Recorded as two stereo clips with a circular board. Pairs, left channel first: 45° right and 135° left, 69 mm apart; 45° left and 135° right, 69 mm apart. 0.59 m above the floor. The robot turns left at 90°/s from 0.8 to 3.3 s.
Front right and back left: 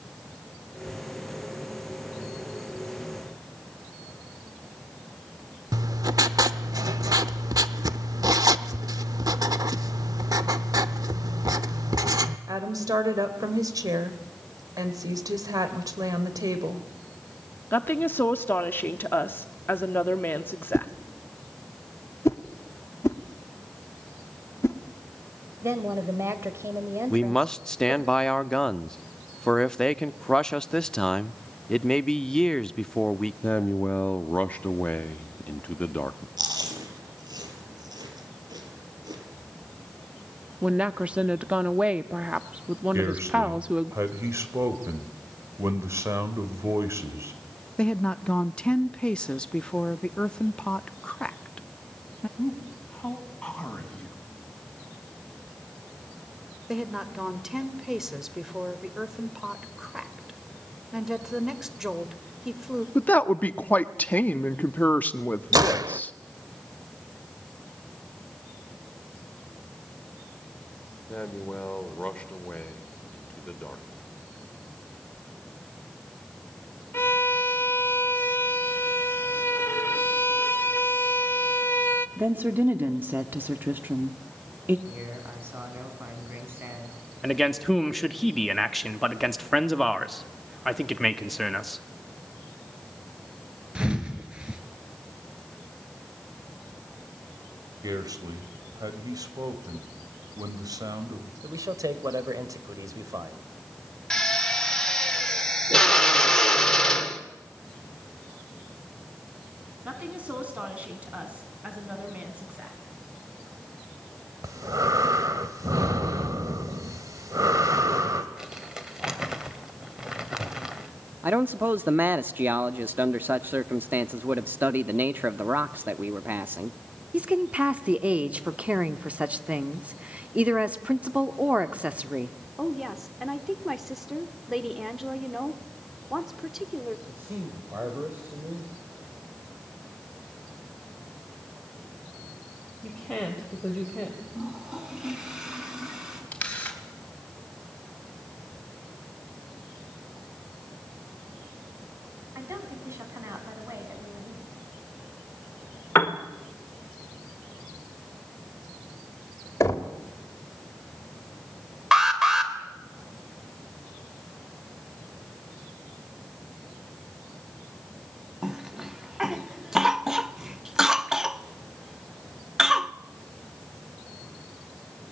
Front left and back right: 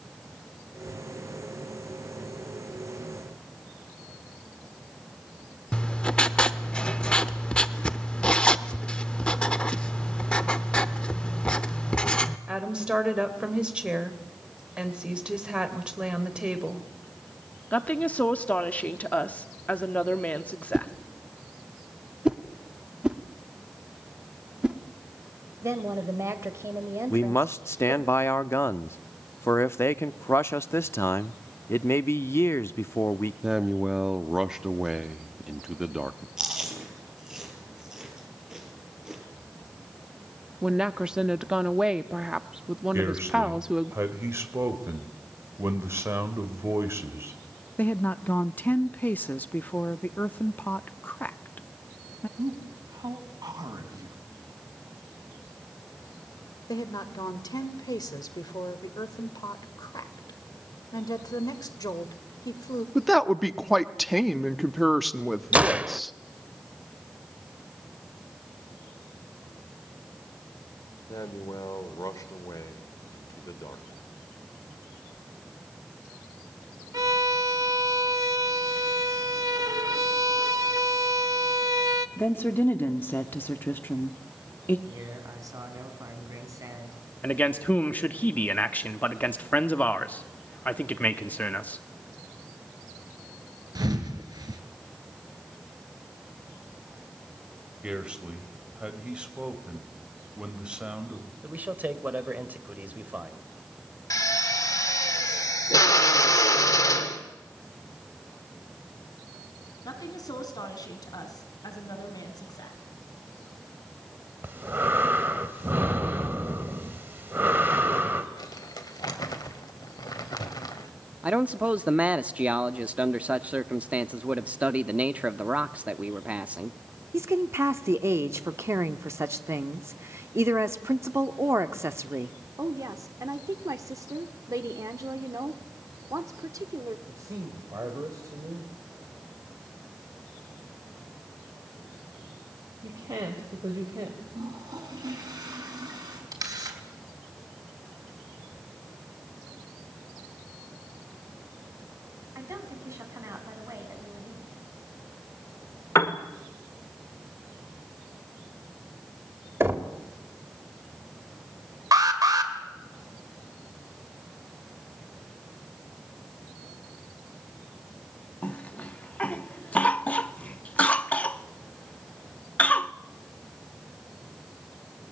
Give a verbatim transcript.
Adam started up from his chair and seized his hat which lay on the table. Nothing is so astonishing to us as another man's success. Then one of the Magter came in the entrance. We must stand by our guns, for if they can crush us this time, it may be years before we... Samuel rushed away into the darkness. When Nackerson had gone away, perhaps, with one Scarcely of his pals who had... had he spoken, when the sound of voices... They had not gone ten paces before the earthen pot cracked. Who, how are you? They had not gone ten paces before the earthen pot cracked, and at the next jolt he flew... But that would be quite tame in comparison with this. Samuel rushed away to the darkness. Then Sir Dinadan said to Sir Tristram, It here I saw no fine grey sand. And against whom should he be in action but against friends of ours? I think it may concern us. Scarcely had he spoken when the sound of... We shall take whatever antiquities we find. Nothing is so astonishing to us as another man's success. I don't suppose the maddest geologist under such circumstances would have studied the nature of the rocks that we were passing. He's getting past the age for caring for such things, either as principal or accessory. Oh, yes, and I think my sister, Lady Angela, you know, wants particular... It seems barbarous to me. You can't because you can't. I don't think we shall come out by the way that we were leaving.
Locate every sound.
5.7 s writing: 120° left, 0.9 m
12.5 s a woman speaking: 150° left, 3 m
17.7 s a woman speaking: 10° right, 1.3 m
20.7 s a whoosh: 65° right, 1.1 m
25.6 s a woman speaking: straight behind, 2 m
27.1 s a man speaking: 30° left, 0.7 m
33.4 s a man speaking: 70° right, 0.8 m
36.4 s chewing: 145° left, 4.5 m
40.6 s a woman speaking: 170° left, 0.7 m
42.9 s a man speaking: straight behind, 2 m
47.8 s a woman speaking: 15° left, 0.6 m
52.4 s a man speaking: 120° right, 5 m
56.7 s a woman speaking: 50° left, 2 m
63.0 s a woman speaking: 50° right, 0.8 m
65.5 s a gunshot: 155° left, 0.6 m
71.1 s a man speaking: 25° left, 2.5 m
76.9 s a violin: 100° right, 0.7 m
82.2 s a woman speaking: 90° left, 1.4 m
84.9 s a man speaking: 170° right, 4.5 m
87.2 s a man speaking: 45° left, 1.3 m
93.8 s a thud: 150° right, 3 m
97.8 s a man speaking: 150° left, 3 m
101.4 s a man speaking: 165° left, 2.5 m
104.1 s a drill: 35° left, 2 m
109.8 s a woman speaking: 65° left, 5 m
114.4 s breathing: 165° left, 1.8 m
118.4 s crumpling: 55° left, 2.5 m
121.2 s a man speaking: 170° left, 0.8 m
127.1 s a woman speaking: 165° right, 1.3 m
132.6 s a woman speaking: 140° right, 1.6 m
137.1 s a man speaking: 170° right, 3 m
142.8 s a woman speaking: 130° right, 3 m
144.3 s a toilet flushing: 145° right, 5.5 m
146.3 s a camera shutter: 115° right, 4 m
152.3 s a woman speaking: straight behind, 5 m
155.9 s a piano: 5° left, 2.0 m
159.6 s knocking: 85° right, 2.5 m
161.9 s an alarm: 145° right, 2.5 m
168.4 s a cough: 70° left, 0.6 m